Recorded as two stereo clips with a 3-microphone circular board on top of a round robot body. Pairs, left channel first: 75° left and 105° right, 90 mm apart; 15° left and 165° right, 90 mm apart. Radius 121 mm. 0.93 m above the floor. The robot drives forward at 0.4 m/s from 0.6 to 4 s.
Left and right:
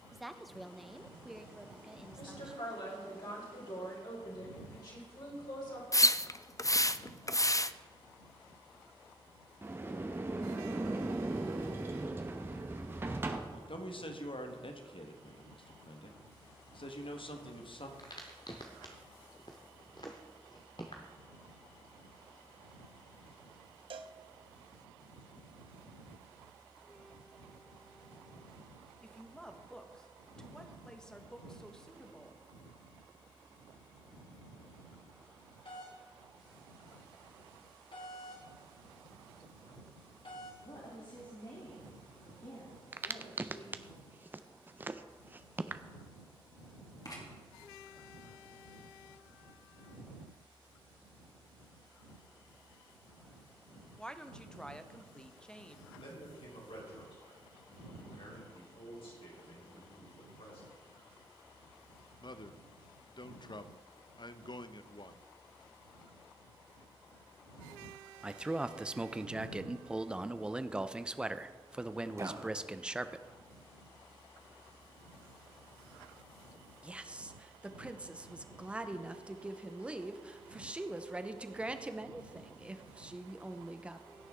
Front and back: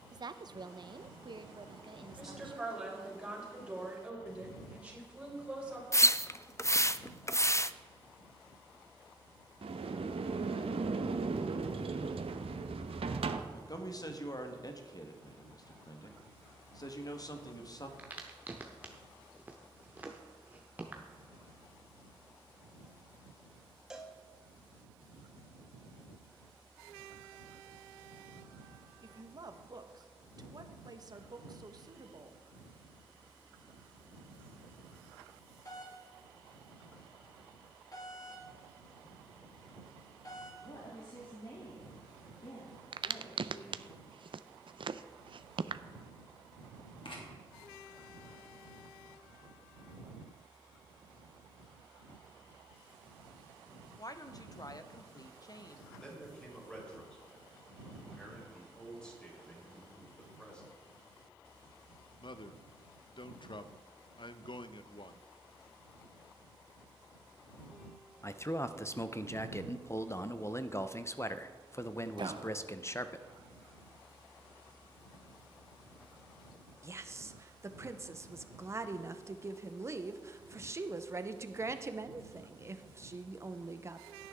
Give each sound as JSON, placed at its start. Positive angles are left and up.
{"t": 0.1, "sound": "a woman speaking", "azimuth_deg": 165, "distance_m": 0.8}
{"t": 2.2, "sound": "a woman speaking", "azimuth_deg": 110, "distance_m": 3.5}
{"t": 5.9, "sound": "a splash", "azimuth_deg": 50, "distance_m": 0.6}
{"t": 9.6, "sound": "a sliding door", "azimuth_deg": -170, "distance_m": 0.7}
{"t": 13.5, "sound": "a man speaking", "azimuth_deg": 60, "distance_m": 1.4}
{"t": 18.0, "sound": "a crack", "azimuth_deg": 125, "distance_m": 0.7}
{"t": 23.9, "sound": "a cowbell", "azimuth_deg": -80, "distance_m": 0.6}
{"t": 29.0, "sound": "a woman speaking", "azimuth_deg": 160, "distance_m": 1.3}
{"t": 35.6, "sound": "a doorbell", "azimuth_deg": 60, "distance_m": 2.5}
{"t": 40.6, "sound": "a woman speaking", "azimuth_deg": 50, "distance_m": 3.0}
{"t": 42.9, "sound": "a crack", "azimuth_deg": -170, "distance_m": 0.5}
{"t": 47.0, "sound": "writing", "azimuth_deg": 30, "distance_m": 3.0}
{"t": 54.0, "sound": "a woman speaking", "azimuth_deg": -5, "distance_m": 0.9}
{"t": 56.0, "sound": "a man speaking", "azimuth_deg": 95, "distance_m": 4.0}
{"t": 62.2, "sound": "a man speaking", "azimuth_deg": 40, "distance_m": 0.7}
{"t": 68.2, "sound": "a man speaking", "azimuth_deg": -30, "distance_m": 0.7}
{"t": 72.2, "sound": "a man speaking", "azimuth_deg": -155, "distance_m": 1.2}
{"t": 76.8, "sound": "a woman speaking", "azimuth_deg": -170, "distance_m": 0.9}